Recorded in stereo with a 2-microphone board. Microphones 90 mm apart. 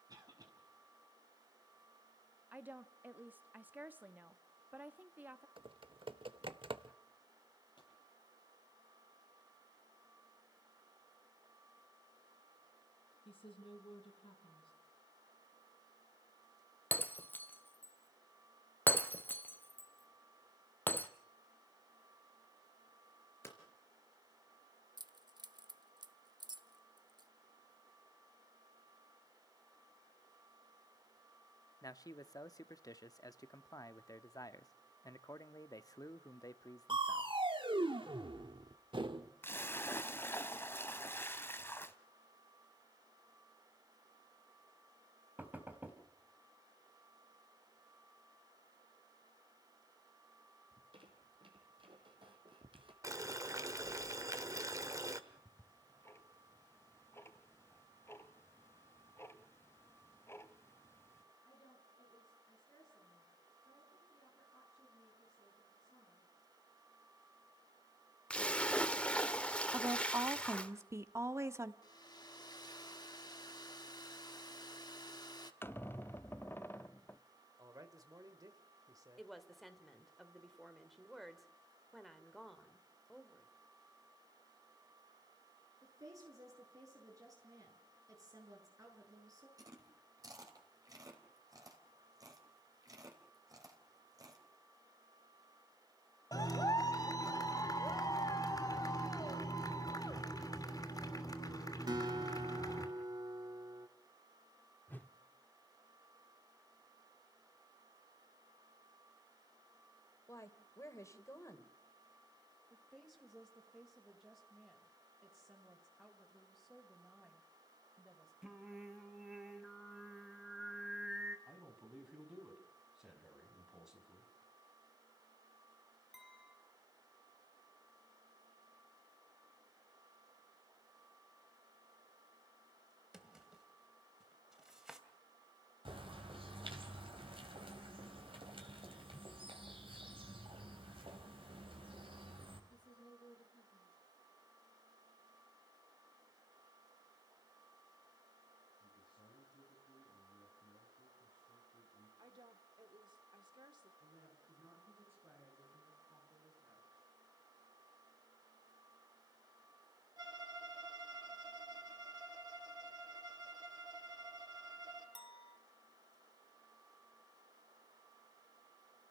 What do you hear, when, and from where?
0.1 s a cough: 40° right (ahead or behind), 4.5 m
2.5 s a woman speaking: 20° right (ahead or behind), 0.9 m
5.6 s typing on a keyboard: 70° right (ahead or behind), 0.9 m
7.8 s a pop: 55° left (ahead or behind), 9.5 m
13.2 s a woman speaking: 80° left, 6 m
16.9 s breaking glass: 20° left (ahead or behind), 1.2 m
23.4 s hammering: 30° left (ahead or behind), 4 m
25.0 s keys jangling: 50° right (ahead or behind), 0.8 m
31.8 s a man speaking: 40° left (ahead or behind), 0.9 m
36.9 s crushing: 65° right (ahead or behind), 1.3 m
39.4 s a splash: 25° left (ahead or behind), 1.0 m
45.4 s knocking: 20° right (ahead or behind), 3 m
50.7 s a squeak: 70° right (ahead or behind), 2.5 m
53.0 s boiling: 40° right (ahead or behind), 1.3 m
55.3 s ticking: 25° left (ahead or behind), 1.7 m
61.4 s a woman speaking: 35° left (ahead or behind), 9 m
68.3 s a splash: 10° left (ahead or behind), 1.7 m
69.7 s a woman speaking: 30° right (ahead or behind), 1.2 m
71.8 s a hair dryer: 50° left (ahead or behind), 1.2 m
75.6 s a squeak: 25° left (ahead or behind), 0.5 m
77.6 s a man speaking: 40° right (ahead or behind), 1.8 m
79.2 s a woman speaking: centre (ahead or behind), 2.5 m
85.8 s a woman speaking: 40° right (ahead or behind), 8 m
89.6 s chewing: 45° right (ahead or behind), 3 m
96.3 s a clap: 40° left (ahead or behind), 3 m
101.9 s a guitar: 50° right (ahead or behind), 1.7 m
104.9 s a whoosh: 20° left (ahead or behind), 0.8 m
110.3 s a woman speaking: 35° left (ahead or behind), 2.5 m
112.7 s a woman speaking: 10° right (ahead or behind), 3 m
118.4 s singing: 10° right (ahead or behind), 2.5 m
121.5 s a man speaking: 5° right (ahead or behind), 5 m
126.1 s a clink: centre (ahead or behind), 4 m
133.1 s a drawer: 5° right (ahead or behind), 2 m
135.8 s a bird: 75° right (ahead or behind), 4 m
142.7 s a woman speaking: 55° left (ahead or behind), 10 m
148.8 s a man speaking: 55° left (ahead or behind), 5 m
152.2 s a woman speaking: 55° right (ahead or behind), 2 m
154.0 s a woman speaking: 25° right (ahead or behind), 9.5 m
160.2 s a violin: 50° right (ahead or behind), 3.5 m
165.2 s a clink: 55° left (ahead or behind), 2.0 m